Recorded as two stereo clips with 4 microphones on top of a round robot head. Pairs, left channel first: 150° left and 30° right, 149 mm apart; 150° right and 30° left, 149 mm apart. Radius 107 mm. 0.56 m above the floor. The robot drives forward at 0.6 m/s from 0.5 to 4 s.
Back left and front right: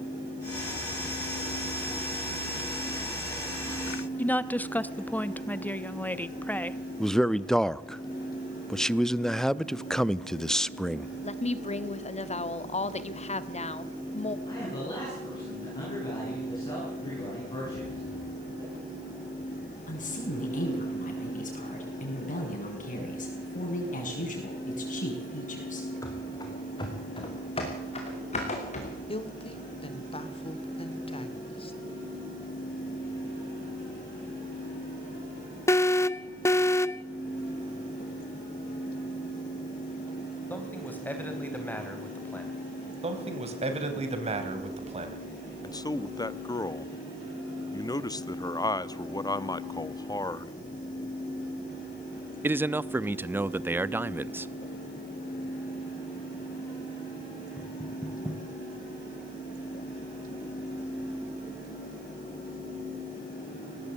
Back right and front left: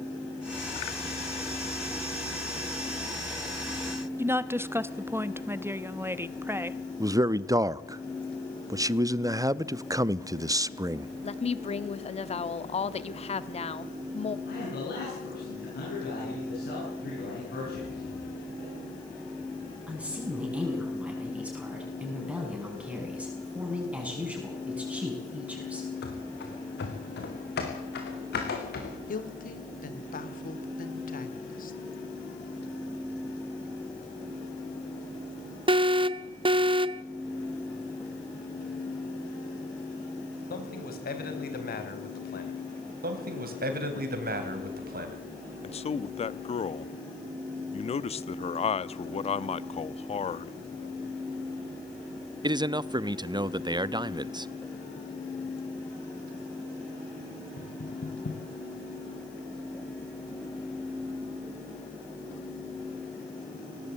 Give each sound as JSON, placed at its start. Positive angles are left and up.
{"t": 4.2, "sound": "a woman speaking", "azimuth_deg": 80, "distance_m": 0.9}
{"t": 7.0, "sound": "a man speaking", "azimuth_deg": 65, "distance_m": 0.6}
{"t": 11.2, "sound": "a woman speaking", "azimuth_deg": 175, "distance_m": 1.2}
{"t": 14.5, "sound": "a man speaking", "azimuth_deg": -150, "distance_m": 9.0}
{"t": 17.6, "sound": "an explosion", "azimuth_deg": -95, "distance_m": 8.5}
{"t": 19.9, "sound": "a woman speaking", "azimuth_deg": 115, "distance_m": 6.5}
{"t": 26.0, "sound": "running footsteps", "azimuth_deg": -140, "distance_m": 4.0}
{"t": 29.1, "sound": "a woman speaking", "azimuth_deg": -165, "distance_m": 2.0}
{"t": 35.7, "sound": "an alarm", "azimuth_deg": 80, "distance_m": 0.6}
{"t": 40.5, "sound": "a man speaking", "azimuth_deg": -135, "distance_m": 4.0}
{"t": 43.0, "sound": "a man speaking", "azimuth_deg": 15, "distance_m": 3.5}
{"t": 45.6, "sound": "a man speaking", "azimuth_deg": -160, "distance_m": 0.7}
{"t": 52.4, "sound": "a man speaking", "azimuth_deg": 30, "distance_m": 0.6}
{"t": 57.6, "sound": "knocking", "azimuth_deg": -115, "distance_m": 4.0}